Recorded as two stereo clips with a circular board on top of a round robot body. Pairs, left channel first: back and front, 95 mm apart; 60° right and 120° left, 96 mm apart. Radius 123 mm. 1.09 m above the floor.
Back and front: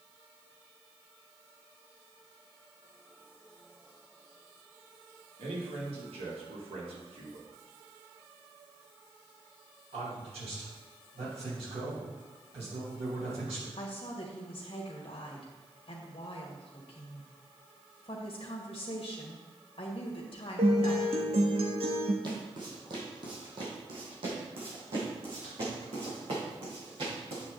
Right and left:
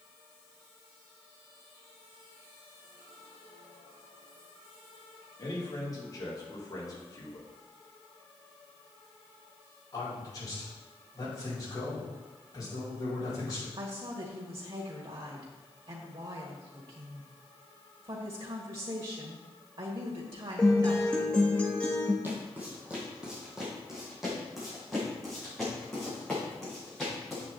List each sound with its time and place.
5.4 s a man speaking: 5° right, 3 m
9.9 s a man speaking: 5° right, 4.5 m
13.8 s a woman speaking: 150° left, 1.7 m
20.6 s a guitar: 20° left, 0.6 m
22.2 s footsteps: 50° left, 2 m; by 27.4 s 25° left, 6.5 m